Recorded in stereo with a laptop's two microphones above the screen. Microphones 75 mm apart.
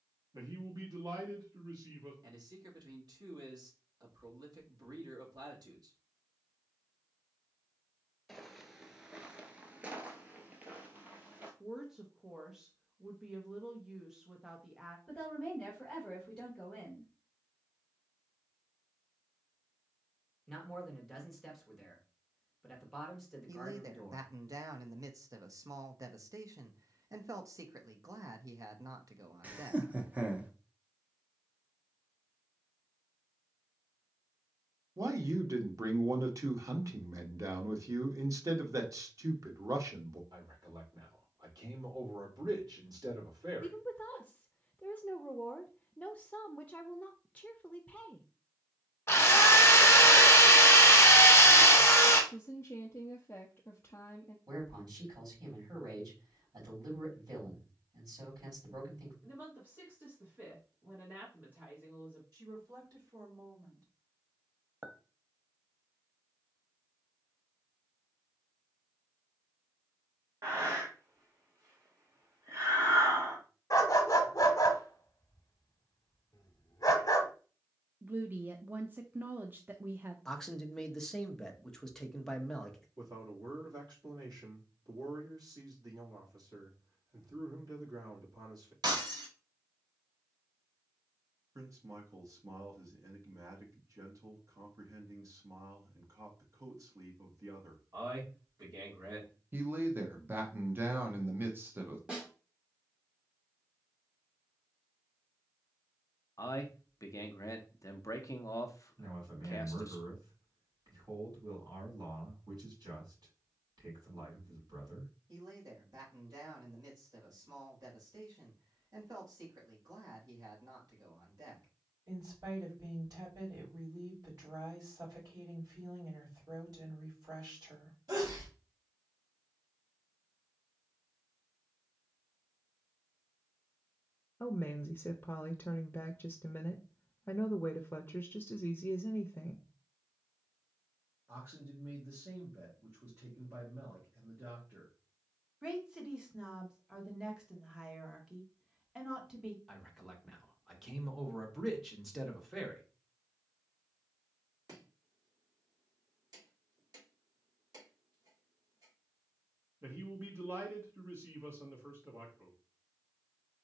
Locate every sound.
0.3 s a man speaking: 70° right (ahead or behind), 1.4 m; by 2.1 s 75° right (ahead or behind), 2.5 m
2.2 s a man speaking: 70° right (ahead or behind), 1.8 m
8.3 s footsteps: centre (ahead or behind), 1.0 m; by 11.5 s 25° right (ahead or behind), 1.6 m
11.6 s a woman speaking: 5° right (ahead or behind), 0.6 m
15.1 s a woman speaking: 5° right (ahead or behind), 1.3 m
20.5 s a man speaking: centre (ahead or behind), 1.2 m
23.5 s a man speaking: 55° right (ahead or behind), 0.7 m
29.4 s laughter: 20° right (ahead or behind), 0.7 m
35.0 s a man speaking: 50° right (ahead or behind), 1.0 m
40.3 s a man speaking: 70° right (ahead or behind), 2.5 m
43.6 s a woman speaking: 20° left (ahead or behind), 0.5 m
49.1 s a drill: 35° left (ahead or behind), 0.8 m
52.3 s a woman speaking: 35° left (ahead or behind), 0.6 m
54.5 s a man speaking: 75° right (ahead or behind), 3.5 m
59.2 s a woman speaking: 30° right (ahead or behind), 1.4 m
62.3 s a woman speaking: 65° right (ahead or behind), 1.9 m
64.8 s a clink: 15° right (ahead or behind), 0.8 m
70.4 s breathing: 50° right (ahead or behind), 1.5 m
73.7 s a dog barking: 55° left (ahead or behind), 1.0 m
78.0 s a woman speaking: 25° right (ahead or behind), 0.5 m
80.2 s a man speaking: 5° left (ahead or behind), 0.6 m
83.0 s a man speaking: 70° right (ahead or behind), 2.5 m
88.8 s breaking glass: 85° right, 1.1 m
91.5 s a man speaking: 55° right (ahead or behind), 1.3 m
97.9 s a man speaking: 65° right (ahead or behind), 2 m
99.5 s a man speaking: 30° right (ahead or behind), 0.8 m
102.1 s a snare drum: 15° right (ahead or behind), 1.4 m
106.4 s a man speaking: 50° left (ahead or behind), 0.6 m
109.0 s a man speaking: 85° right, 3.5 m
115.3 s a man speaking: 75° right (ahead or behind), 3 m
122.1 s a woman speaking: 70° right (ahead or behind), 3.5 m
128.1 s a sneeze: 80° right, 3.5 m
134.4 s a woman speaking: 30° left (ahead or behind), 0.5 m
141.3 s a man speaking: 40° right (ahead or behind), 1.5 m
145.6 s a woman speaking: 10° right (ahead or behind), 1.1 m
149.7 s a man speaking: centre (ahead or behind), 1.0 m
154.7 s chopping: 70° right (ahead or behind), 2.5 m
159.8 s a man speaking: 40° right (ahead or behind), 1.6 m